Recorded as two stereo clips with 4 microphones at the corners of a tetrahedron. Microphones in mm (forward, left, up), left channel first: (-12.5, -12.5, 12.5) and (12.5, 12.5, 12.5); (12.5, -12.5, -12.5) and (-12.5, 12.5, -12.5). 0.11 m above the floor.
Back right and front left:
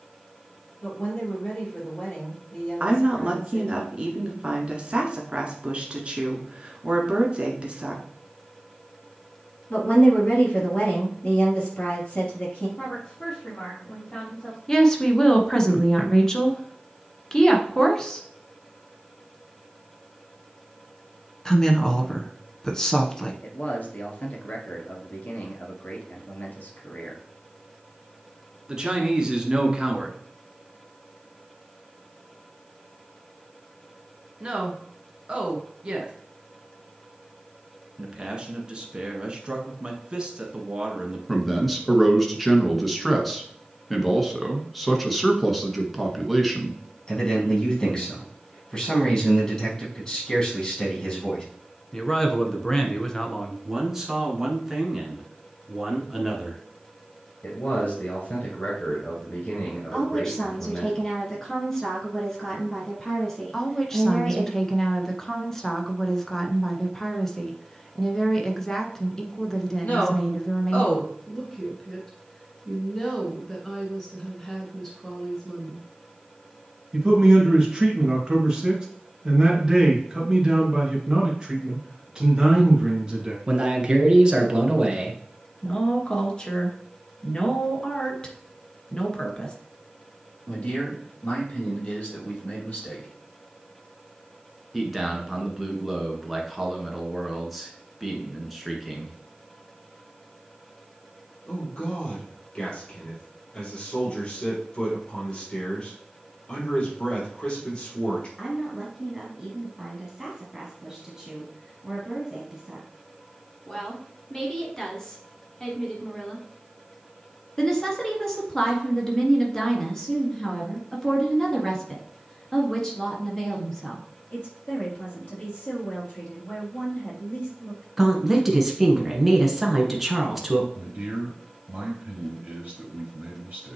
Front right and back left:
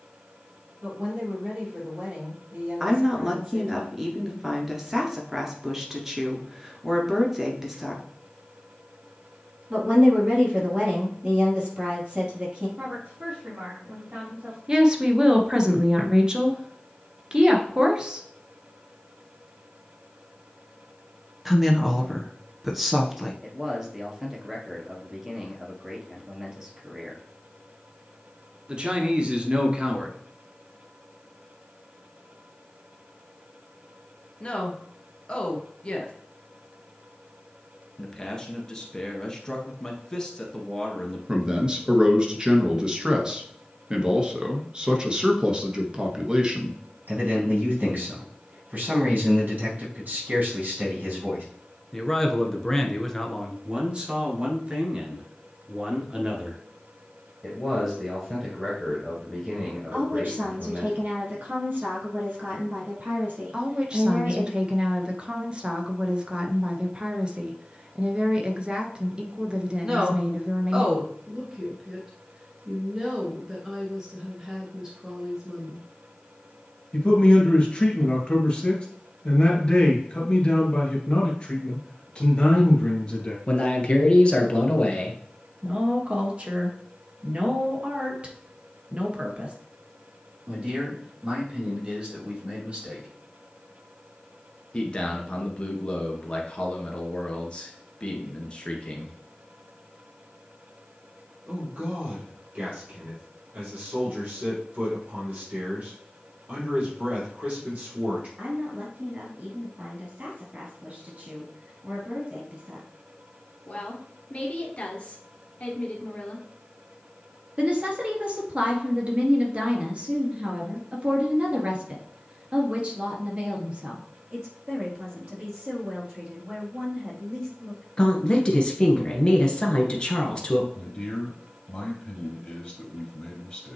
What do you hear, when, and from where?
0.8 s a woman speaking: 175° left, 3.5 m
2.8 s a woman speaking: 65° left, 1.5 m
9.7 s a woman speaking: 175° right, 3 m
12.8 s a woman speaking: straight behind, 3.5 m
14.7 s a woman speaking: 175° left, 1.2 m
21.4 s a woman speaking: 150° right, 1.1 m
23.4 s a man speaking: 150° right, 1.8 m
28.7 s a man speaking: 100° left, 1.4 m
34.4 s a woman speaking: straight ahead, 1.6 m
38.0 s a man speaking: 10° left, 1.5 m
41.3 s a man speaking: 145° left, 1.3 m
47.1 s a man speaking: 165° left, 4 m
51.9 s a man speaking: 100° right, 1.0 m
53.6 s a man speaking: 120° left, 1.8 m
57.4 s a man speaking: 140° right, 2.5 m
59.9 s a woman speaking: 155° left, 3 m
63.5 s a woman speaking: 165° left, 1.2 m
69.8 s a woman speaking: 160° right, 4 m
71.3 s a woman speaking: 165° left, 1.5 m
76.9 s a man speaking: 5° right, 2 m
83.5 s a man speaking: 5° right, 1.5 m
85.6 s a woman speaking: 175° left, 1.7 m
90.5 s a man speaking: 170° right, 3.5 m
94.7 s a man speaking: 35° right, 1.6 m
101.5 s a man speaking: 170° left, 3 m
108.4 s a woman speaking: 125° left, 2 m
113.7 s a woman speaking: 70° right, 1.8 m
117.6 s a woman speaking: 165° left, 2.0 m
124.3 s a woman speaking: straight behind, 3.5 m
128.0 s a woman speaking: 35° right, 1.2 m
130.8 s a man speaking: 15° left, 3 m